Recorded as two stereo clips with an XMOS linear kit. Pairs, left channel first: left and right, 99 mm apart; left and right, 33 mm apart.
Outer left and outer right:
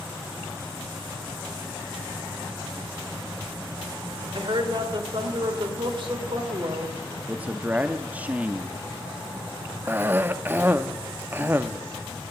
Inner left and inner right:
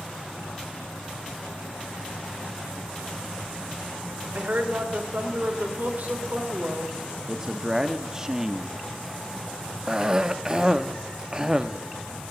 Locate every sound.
4.3 s a woman speaking: 60° right (ahead or behind), 2.5 m
7.3 s a man speaking: 15° right (ahead or behind), 0.6 m
9.9 s a cough: 20° right (ahead or behind), 0.6 m